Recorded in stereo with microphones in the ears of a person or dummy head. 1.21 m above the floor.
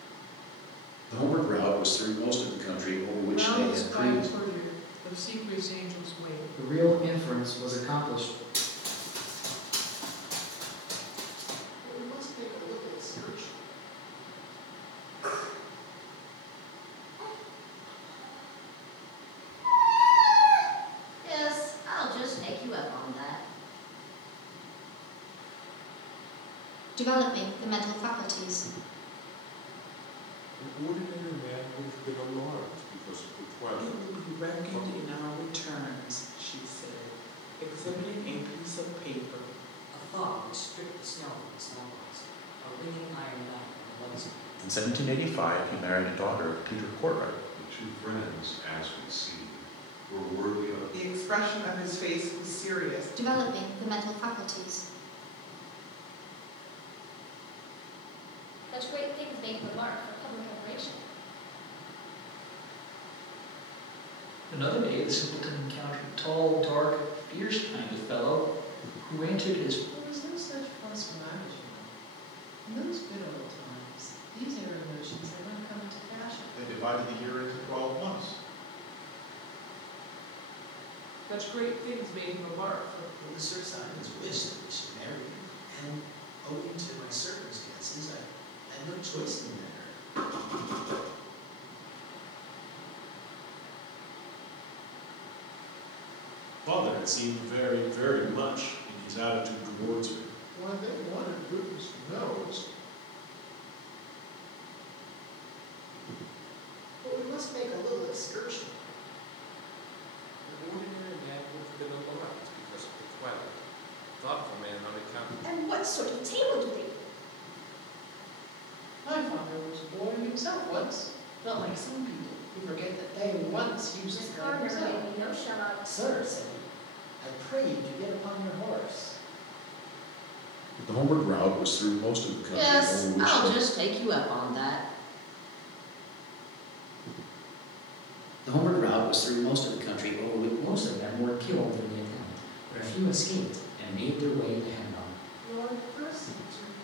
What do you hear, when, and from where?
1.1 s a man speaking: 60° left (ahead or behind), 1.1 m; by 4.3 s 25° right (ahead or behind), 1.1 m
3.3 s a woman speaking: 75° left (ahead or behind), 0.7 m
6.6 s a man speaking: centre (ahead or behind), 0.8 m
8.5 s running footsteps: 20° right (ahead or behind), 1.4 m; by 11.6 s 25° right (ahead or behind), 3 m
11.8 s a woman speaking: 15° right (ahead or behind), 1.7 m
15.2 s a baby crying: 45° right (ahead or behind), 1.7 m
21.2 s a woman speaking: centre (ahead or behind), 1.6 m
27.0 s a woman speaking: 30° left (ahead or behind), 0.7 m
30.6 s a man speaking: 45° left (ahead or behind), 0.7 m
33.8 s a woman speaking: 5° right (ahead or behind), 0.8 m
39.9 s a man speaking: 30° left (ahead or behind), 1.1 m
44.6 s a man speaking: 15° left (ahead or behind), 0.5 m
47.5 s a man speaking: 20° right (ahead or behind), 1.7 m
50.9 s a woman speaking: 20° right (ahead or behind), 1.6 m
53.2 s a woman speaking: 75° right (ahead or behind), 0.8 m
58.7 s a woman speaking: 25° left (ahead or behind), 0.7 m
64.5 s a man speaking: 5° left (ahead or behind), 1.4 m
69.9 s a woman speaking: 30° right (ahead or behind), 1.5 m
76.5 s a man speaking: 35° right (ahead or behind), 1.7 m
81.3 s a woman speaking: 75° right (ahead or behind), 1.2 m
83.2 s a man speaking: 70° right (ahead or behind), 1.8 m
90.2 s knocking: 35° right (ahead or behind), 1.5 m
96.7 s a man speaking: 75° right (ahead or behind), 0.8 m
100.5 s a man speaking: 10° left (ahead or behind), 1.2 m
107.0 s a woman speaking: 35° right (ahead or behind), 1.1 m
110.5 s a man speaking: 45° right (ahead or behind), 0.6 m
115.4 s a woman speaking: 35° right (ahead or behind), 1.0 m
119.0 s a woman speaking: 40° right (ahead or behind), 2.0 m
124.1 s a woman speaking: 85° right, 1.1 m
125.8 s a man speaking: 10° right (ahead or behind), 1.1 m
130.9 s a man speaking: 35° left (ahead or behind), 0.5 m
132.5 s a woman speaking: 30° right (ahead or behind), 0.7 m
138.5 s a man speaking: 55° left (ahead or behind), 0.7 m
140.6 s a man speaking: 55° left (ahead or behind), 0.8 m
145.4 s a woman speaking: 20° right (ahead or behind), 1.8 m